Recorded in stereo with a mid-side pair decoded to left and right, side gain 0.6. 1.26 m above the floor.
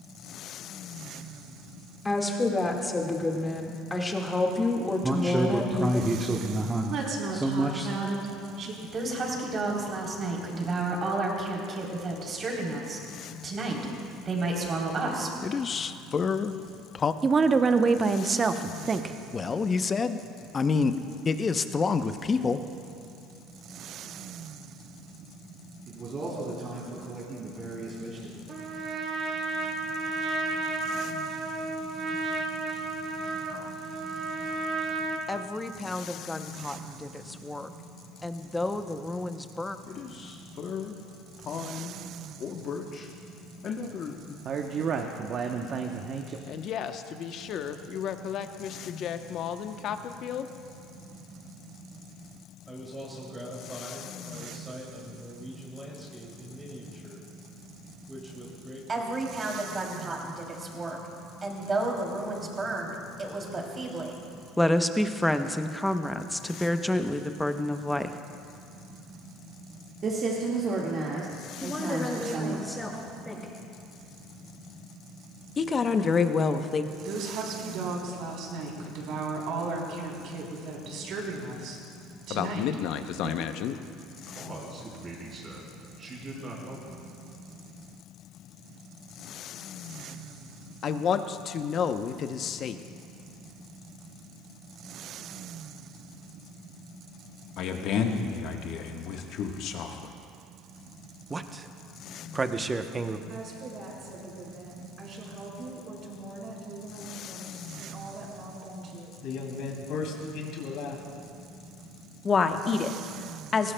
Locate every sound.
2.0 s a woman speaking: 15° left, 1.8 m
5.0 s a man speaking: 15° right, 1.1 m
6.9 s a woman speaking: 55° right, 3 m
8.8 s a woman speaking: 35° right, 3.5 m
15.4 s a man speaking: 35° left, 0.6 m
17.2 s a woman speaking: 30° right, 0.7 m
19.3 s a man speaking: 30° left, 0.7 m
25.9 s a man speaking: 40° right, 3 m
28.5 s a trumpet: 45° right, 1.3 m
35.3 s a woman speaking: 10° left, 0.7 m
39.9 s a man speaking: 50° left, 1.0 m
44.5 s a man speaking: 45° right, 0.9 m
46.5 s a woman speaking: 55° left, 0.8 m
52.7 s a man speaking: 10° right, 3 m
58.9 s a woman speaking: 25° right, 3 m
64.6 s a woman speaking: 5° left, 0.8 m
70.0 s a woman speaking: 40° right, 1.8 m
71.6 s a woman speaking: 10° left, 5 m
75.6 s a woman speaking: 30° left, 0.8 m
76.9 s a woman speaking: 65° right, 3.5 m
82.3 s a man speaking: 65° left, 0.7 m
84.3 s a man speaking: 35° right, 5 m
90.8 s a man speaking: 45° left, 0.8 m
97.6 s a man speaking: 60° left, 1.3 m
101.3 s a man speaking: 20° right, 0.8 m
103.3 s a woman speaking: 45° right, 4.5 m
109.2 s a man speaking: 70° left, 2.5 m
112.2 s a woman speaking: 30° left, 0.9 m